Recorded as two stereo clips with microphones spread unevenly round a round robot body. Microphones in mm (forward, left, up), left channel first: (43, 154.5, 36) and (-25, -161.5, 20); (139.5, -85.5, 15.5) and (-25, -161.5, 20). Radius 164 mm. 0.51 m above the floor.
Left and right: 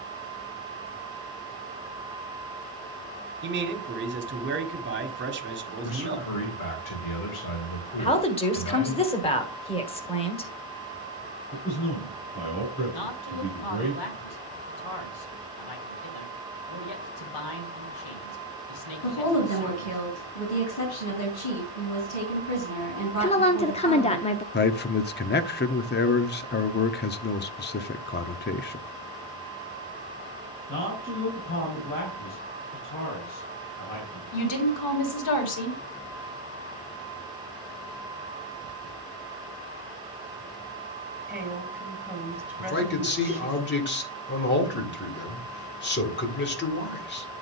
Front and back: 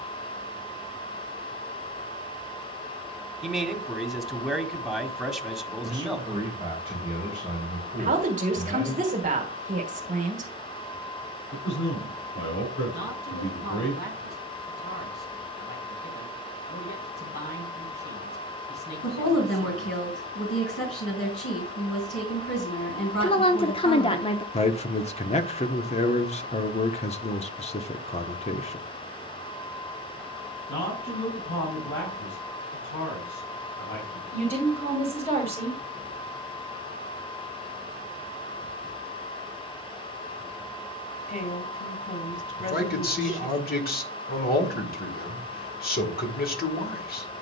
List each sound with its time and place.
3.4 s a man speaking: 65° right, 1.6 m
5.8 s a man speaking: 80° left, 2 m
8.0 s a woman speaking: 150° left, 1.5 m
11.5 s a man speaking: 10° left, 7 m
12.9 s a man speaking: 70° left, 2 m
19.0 s a woman speaking: 35° left, 3.5 m
23.2 s a woman speaking: 20° left, 0.7 m
24.5 s a man speaking: 40° left, 0.8 m
30.7 s a man speaking: 15° left, 3.5 m
34.3 s a woman speaking: 105° left, 2.5 m
41.3 s a woman speaking: 20° right, 3 m
42.6 s a man speaking: 25° left, 2.0 m